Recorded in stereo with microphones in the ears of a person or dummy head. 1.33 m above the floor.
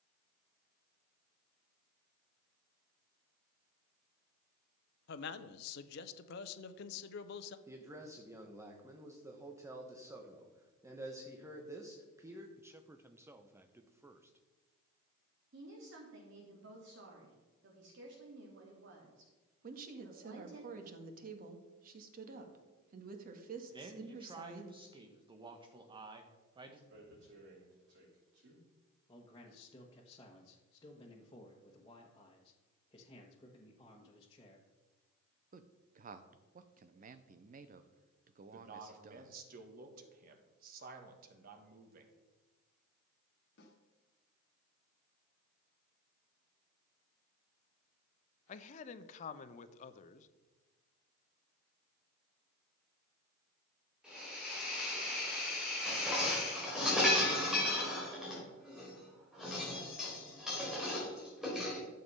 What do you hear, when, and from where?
5.1 s a man speaking: 65° left (ahead or behind), 0.8 m
7.7 s a man speaking: 15° right (ahead or behind), 1.2 m
12.6 s a man speaking: 15° right (ahead or behind), 0.8 m
15.5 s a woman speaking: 70° right (ahead or behind), 3 m
19.6 s a woman speaking: 50° right (ahead or behind), 1.6 m
23.7 s a man speaking: 25° right (ahead or behind), 1.4 m
26.9 s tearing paper: 70° right (ahead or behind), 3 m
29.1 s a man speaking: 25° left (ahead or behind), 1.2 m
35.5 s a man speaking: 45° right (ahead or behind), 0.8 m
38.5 s a man speaking: 55° right (ahead or behind), 1.8 m
43.6 s a snare drum: 65° left (ahead or behind), 1.7 m
48.5 s a man speaking: 45° left (ahead or behind), 0.7 m
54.0 s a hiss: 5° right (ahead or behind), 3.5 m
55.9 s dishes clattering: 5° right (ahead or behind), 3.5 m